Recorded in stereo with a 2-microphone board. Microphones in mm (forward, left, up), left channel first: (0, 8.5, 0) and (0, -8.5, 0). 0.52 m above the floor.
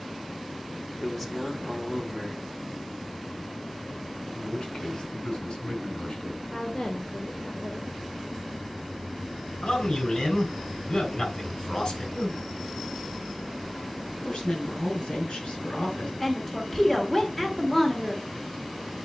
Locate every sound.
1.0 s a man speaking: 20° left (ahead or behind), 1.8 m
4.3 s a man speaking: 55° left (ahead or behind), 3 m
6.5 s a woman speaking: 40° left (ahead or behind), 1.8 m
9.6 s a man speaking: 55° left (ahead or behind), 3 m
14.2 s a woman speaking: 75° left (ahead or behind), 5.5 m
16.2 s a woman speaking: 20° left (ahead or behind), 1.8 m